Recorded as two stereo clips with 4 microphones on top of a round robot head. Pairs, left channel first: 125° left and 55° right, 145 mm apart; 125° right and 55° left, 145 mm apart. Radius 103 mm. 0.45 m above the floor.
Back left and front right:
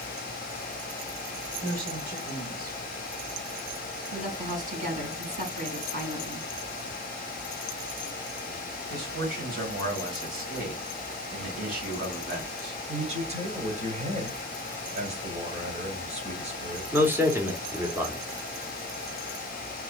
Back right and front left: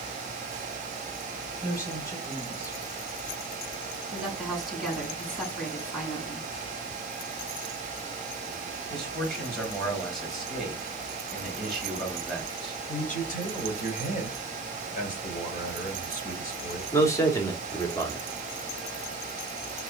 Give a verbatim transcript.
Smoosh some chickens. We left the house together and separated finally. Misfortunes are more or less at stake in the issue of events. Eat your tail with your head. That's the water I read, sweetest boy. Most certainly, he replied.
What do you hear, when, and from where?
1.6 s a woman speaking: 55° right, 2.5 m
4.1 s a woman speaking: 35° right, 3 m
8.9 s a man speaking: 35° right, 2.5 m
12.9 s a man speaking: 95° right, 3 m
16.9 s a man speaking: 105° right, 1.3 m